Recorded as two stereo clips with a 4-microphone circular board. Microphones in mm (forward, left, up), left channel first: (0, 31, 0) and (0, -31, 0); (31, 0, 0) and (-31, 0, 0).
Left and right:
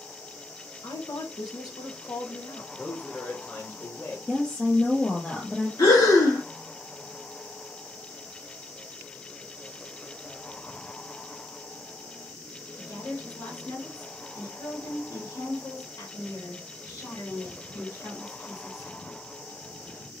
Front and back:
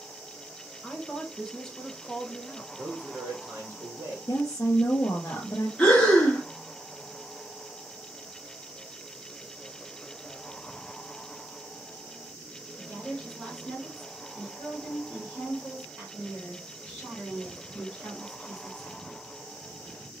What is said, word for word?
I thought business would have called me out. Those that are at times away. Yes, I know all that, but I... Gathered his last notes and hurled them in handfuls at the mirror, shattering it in countless pieces.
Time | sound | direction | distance
0.8 | a woman speaking | 80° left | 0.8 m
2.7 | a man speaking | 155° left | 1.1 m
4.3 | a woman speaking | 20° left | 0.6 m
5.8 | breathing | 70° left | 1.4 m
12.8 | a woman speaking | 85° left | 1.7 m